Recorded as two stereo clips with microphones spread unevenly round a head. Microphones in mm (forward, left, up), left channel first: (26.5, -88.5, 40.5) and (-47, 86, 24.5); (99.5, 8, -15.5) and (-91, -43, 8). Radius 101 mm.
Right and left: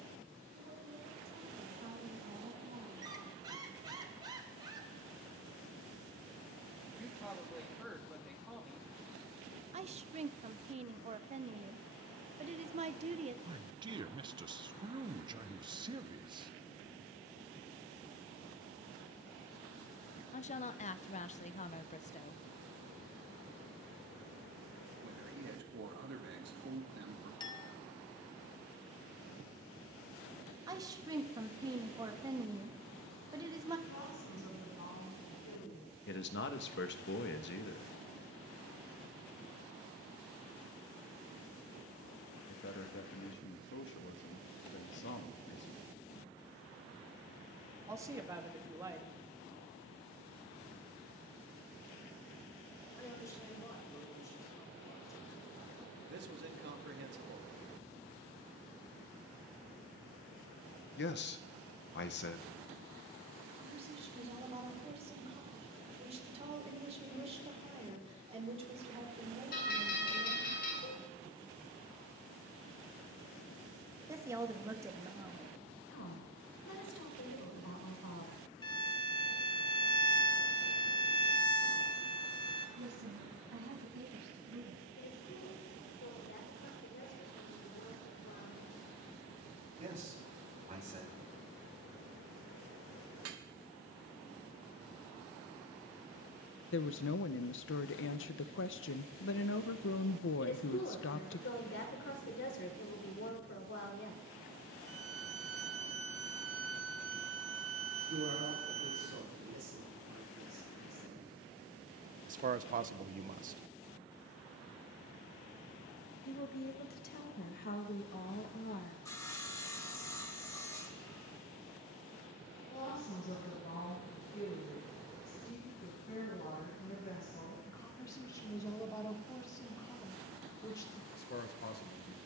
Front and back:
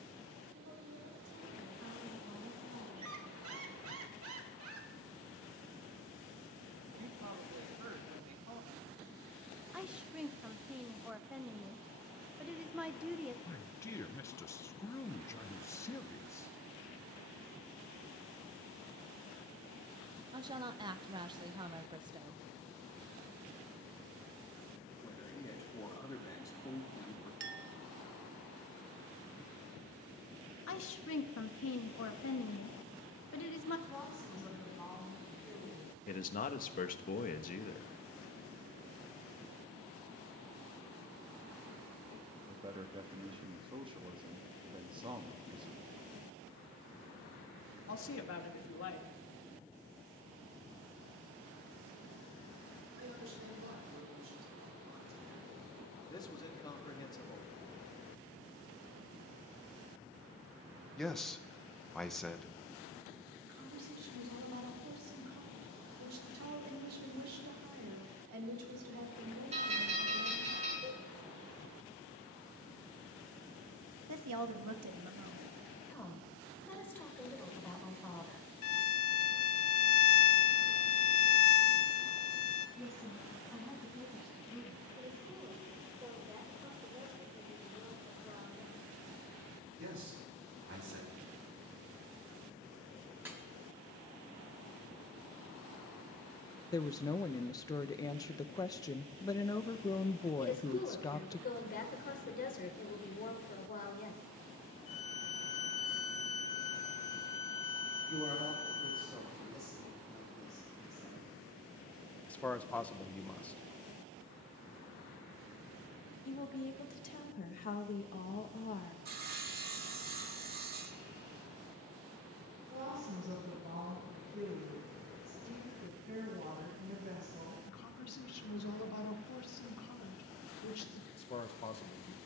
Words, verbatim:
You probably heard what they call me. I shrink from paining or offending you, but it is my duty as... My dear Mister Scrooge, are you serious? I shall not act rashly, Homer Bristow. He had four other bags. Hold them up. I shrink from paining or offending you, but it is my... It is not his first voyage, either. A better definition of socialism than some. I'll see about it if you like. I understand why revolutions are. This was incomprehensible. Yes, I said. Conversation was all about a horse and cart, which the tall Englishman wished to hire, and which was to have been ready. Bessie Alden looked at him a moment. Come, let us talk a little about my father. Yes, sir. I have the papers to prove it. It is cooler, so that encrusted vestment will do you well for a brown egg. Yes, I said. There was no one in the store to answer the question, but an overgrown boy who had stopped to... Going back across the desert, it will be warm for a while yet. You are not a good sort to listen like this, Miss Elliot. As far as possible, you must. You will be able to tell her how we all are. Blossoms of the balm of Gilead, steeped with fair water in a vessel. The conversation was all about a horse and cart, which... The... As far as possible, you...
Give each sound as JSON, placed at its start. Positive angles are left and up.
{"t": 0.5, "sound": "a woman speaking", "azimuth_deg": 160, "distance_m": 7.0}
{"t": 3.0, "sound": "a squeak", "azimuth_deg": -175, "distance_m": 2.0}
{"t": 7.0, "sound": "a woman speaking", "azimuth_deg": -155, "distance_m": 2.5}
{"t": 9.7, "sound": "a woman speaking", "azimuth_deg": 105, "distance_m": 0.8}
{"t": 13.4, "sound": "a man speaking", "azimuth_deg": 70, "distance_m": 0.8}
{"t": 20.3, "sound": "a woman speaking", "azimuth_deg": -100, "distance_m": 0.7}
{"t": 25.0, "sound": "a man speaking", "azimuth_deg": 90, "distance_m": 2.5}
{"t": 27.4, "sound": "a clink", "azimuth_deg": -135, "distance_m": 1.0}
{"t": 30.7, "sound": "a woman speaking", "azimuth_deg": 40, "distance_m": 1.5}
{"t": 33.9, "sound": "a woman speaking", "azimuth_deg": -70, "distance_m": 9.0}
{"t": 36.1, "sound": "a man speaking", "azimuth_deg": -35, "distance_m": 1.2}
{"t": 42.5, "sound": "a man speaking", "azimuth_deg": -100, "distance_m": 1.5}
{"t": 47.9, "sound": "a man speaking", "azimuth_deg": 40, "distance_m": 1.9}
{"t": 52.9, "sound": "a man speaking", "azimuth_deg": -140, "distance_m": 4.5}
{"t": 56.1, "sound": "a man speaking", "azimuth_deg": 85, "distance_m": 2.5}
{"t": 61.0, "sound": "a man speaking", "azimuth_deg": -70, "distance_m": 1.1}
{"t": 63.4, "sound": "a woman speaking", "azimuth_deg": 170, "distance_m": 4.5}
{"t": 69.5, "sound": "a bell", "azimuth_deg": -110, "distance_m": 9.0}
{"t": 70.8, "sound": "a cowbell", "azimuth_deg": -110, "distance_m": 9.0}
{"t": 74.1, "sound": "a woman speaking", "azimuth_deg": -170, "distance_m": 1.4}
{"t": 75.9, "sound": "a woman speaking", "azimuth_deg": -65, "distance_m": 4.5}
{"t": 78.6, "sound": "a violin", "azimuth_deg": 0, "distance_m": 1.0}
{"t": 82.8, "sound": "a woman speaking", "azimuth_deg": 110, "distance_m": 6.5}
{"t": 85.0, "sound": "a woman speaking", "azimuth_deg": -95, "distance_m": 6.0}
{"t": 89.8, "sound": "a man speaking", "azimuth_deg": 165, "distance_m": 8.5}
{"t": 93.2, "sound": "dripping", "azimuth_deg": 115, "distance_m": 1.6}
{"t": 96.7, "sound": "a woman speaking", "azimuth_deg": -50, "distance_m": 0.6}
{"t": 100.4, "sound": "a woman speaking", "azimuth_deg": -30, "distance_m": 3.5}
{"t": 104.9, "sound": "a violin", "azimuth_deg": 75, "distance_m": 3.0}
{"t": 108.0, "sound": "a man speaking", "azimuth_deg": 105, "distance_m": 5.0}
{"t": 112.3, "sound": "a man speaking", "azimuth_deg": 90, "distance_m": 0.7}
{"t": 116.2, "sound": "a woman speaking", "azimuth_deg": -25, "distance_m": 1.5}
{"t": 119.0, "sound": "sawing", "azimuth_deg": -140, "distance_m": 1.5}
{"t": 122.7, "sound": "a woman speaking", "azimuth_deg": -115, "distance_m": 5.5}
{"t": 127.7, "sound": "a woman speaking", "azimuth_deg": 5, "distance_m": 2.0}
{"t": 131.1, "sound": "a man speaking", "azimuth_deg": -35, "distance_m": 1.1}